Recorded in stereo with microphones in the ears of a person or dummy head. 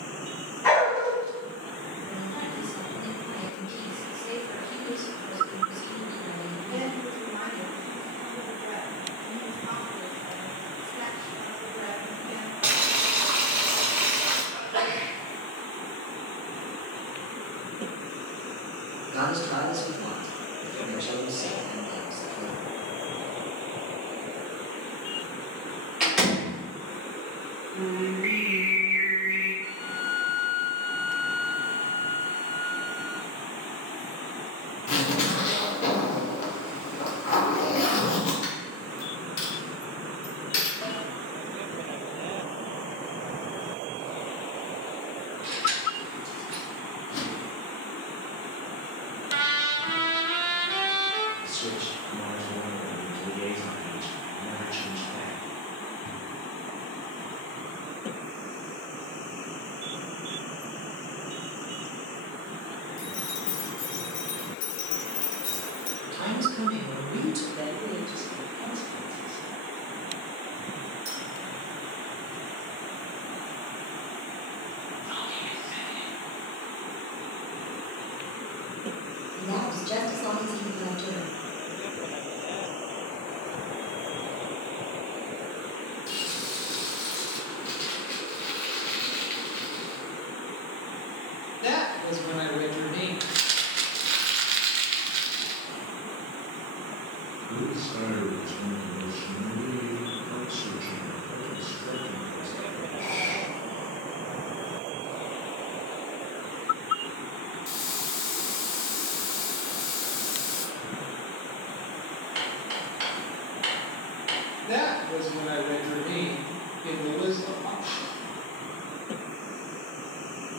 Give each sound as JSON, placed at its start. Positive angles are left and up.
{"t": 0.6, "sound": "a dog barking", "side_deg": 10, "distance_m": 1.9}
{"t": 2.1, "sound": "a woman speaking", "side_deg": 15, "distance_m": 1.5}
{"t": 6.7, "sound": "a woman speaking", "side_deg": -40, "distance_m": 0.7}
{"t": 12.6, "sound": "boiling", "side_deg": -10, "distance_m": 0.5}
{"t": 14.5, "sound": "a sneeze", "side_deg": -50, "distance_m": 1.4}
{"t": 19.1, "sound": "a man speaking", "side_deg": -65, "distance_m": 0.9}
{"t": 26.0, "sound": "a door slam", "side_deg": 0, "distance_m": 1.1}
{"t": 27.7, "sound": "singing", "side_deg": -15, "distance_m": 0.8}
{"t": 29.6, "sound": "a flute", "side_deg": 60, "distance_m": 0.9}
{"t": 34.9, "sound": "a zipper", "side_deg": 35, "distance_m": 0.8}
{"t": 38.4, "sound": "a dropped coin", "side_deg": 55, "distance_m": 2.0}
{"t": 40.8, "sound": "a snare drum", "side_deg": 20, "distance_m": 1.8}
{"t": 45.4, "sound": "keys jangling", "side_deg": -45, "distance_m": 1.4}
{"t": 47.1, "sound": "a whoosh", "side_deg": 60, "distance_m": 0.6}
{"t": 49.3, "sound": "a trumpet", "side_deg": -25, "distance_m": 0.5}
{"t": 51.4, "sound": "a man speaking", "side_deg": 20, "distance_m": 1.6}
{"t": 56.0, "sound": "ticking", "side_deg": -50, "distance_m": 0.5}
{"t": 63.0, "sound": "keys jangling", "side_deg": 45, "distance_m": 0.9}
{"t": 66.0, "sound": "a man speaking", "side_deg": -50, "distance_m": 1.6}
{"t": 67.5, "sound": "a man speaking", "side_deg": -20, "distance_m": 0.6}
{"t": 71.0, "sound": "a clink", "side_deg": -50, "distance_m": 1.5}
{"t": 75.0, "sound": "whispering", "side_deg": -5, "distance_m": 0.6}
{"t": 79.4, "sound": "a woman speaking", "side_deg": 25, "distance_m": 1.7}
{"t": 86.1, "sound": "a running tap", "side_deg": 50, "distance_m": 1.1}
{"t": 87.5, "sound": "crumpling", "side_deg": 5, "distance_m": 1.0}
{"t": 91.6, "sound": "a woman speaking", "side_deg": 70, "distance_m": 1.0}
{"t": 93.2, "sound": "crumpling", "side_deg": -65, "distance_m": 0.5}
{"t": 97.5, "sound": "a man speaking", "side_deg": -55, "distance_m": 1.0}
{"t": 103.0, "sound": "a squeak", "side_deg": 10, "distance_m": 1.1}
{"t": 107.7, "sound": "a hiss", "side_deg": 45, "distance_m": 0.6}
{"t": 112.3, "sound": "hammering", "side_deg": -55, "distance_m": 1.7}
{"t": 114.7, "sound": "a woman speaking", "side_deg": 20, "distance_m": 1.0}
{"t": 117.8, "sound": "breathing", "side_deg": 60, "distance_m": 1.6}